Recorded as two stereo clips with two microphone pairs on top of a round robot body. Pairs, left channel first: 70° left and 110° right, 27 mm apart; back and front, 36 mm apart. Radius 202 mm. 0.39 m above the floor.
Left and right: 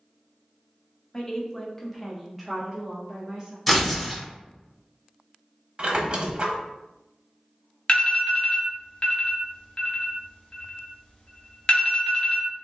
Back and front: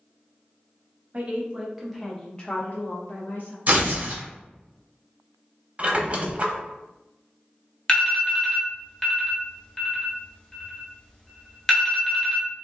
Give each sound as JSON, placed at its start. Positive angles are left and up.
{"t": 1.1, "sound": "a woman speaking", "azimuth_deg": 40, "distance_m": 1.3}
{"t": 3.7, "sound": "tearing paper", "azimuth_deg": 0, "distance_m": 1.7}
{"t": 5.8, "sound": "a squeak", "azimuth_deg": -50, "distance_m": 0.9}
{"t": 7.9, "sound": "an alarm", "azimuth_deg": 110, "distance_m": 1.1}